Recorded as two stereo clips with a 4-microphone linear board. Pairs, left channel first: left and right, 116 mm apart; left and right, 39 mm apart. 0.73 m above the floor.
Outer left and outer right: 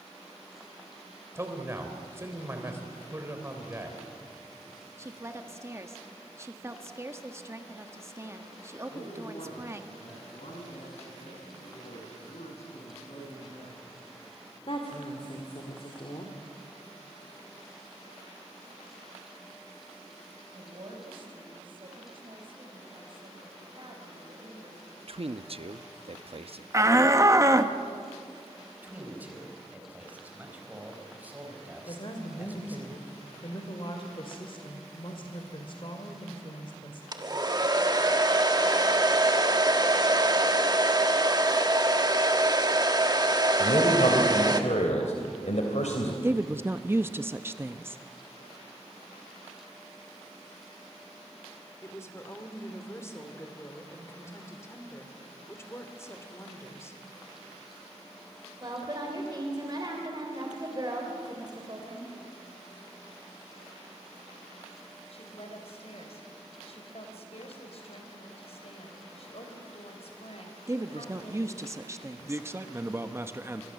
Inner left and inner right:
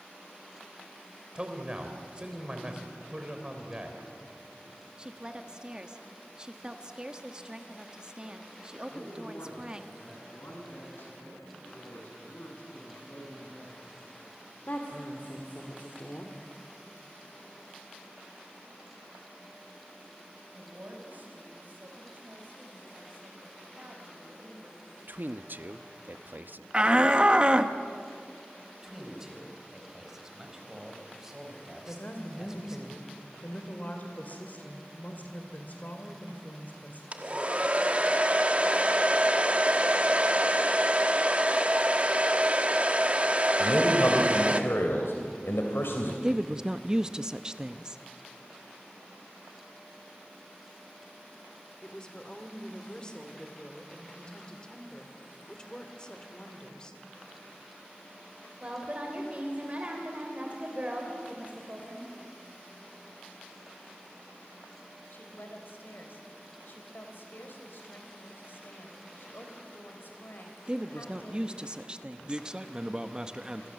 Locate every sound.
1.4 s a man speaking: 20° right (ahead or behind), 3.5 m
5.0 s a woman speaking: 25° right (ahead or behind), 1.5 m
8.9 s a man speaking: 65° left (ahead or behind), 8 m
14.7 s a woman speaking: 50° left (ahead or behind), 2.5 m
20.5 s a woman speaking: 45° right (ahead or behind), 5 m
25.1 s a man speaking: 55° right (ahead or behind), 0.8 m
26.7 s a shout: 25° right (ahead or behind), 1.2 m
28.8 s a man speaking: 15° right (ahead or behind), 4 m
31.9 s a woman speaking: 45° left (ahead or behind), 2.5 m
37.1 s a hair dryer: 35° right (ahead or behind), 1.5 m
43.6 s a man speaking: 75° left (ahead or behind), 3 m
46.2 s a woman speaking: 20° right (ahead or behind), 0.6 m
51.8 s a woman speaking: 20° left (ahead or behind), 2.5 m
58.6 s a woman speaking: 35° right (ahead or behind), 3 m
65.1 s a woman speaking: 60° left (ahead or behind), 4 m
70.7 s a woman speaking: 25° right (ahead or behind), 1.0 m
72.3 s a man speaking: 20° right (ahead or behind), 1.1 m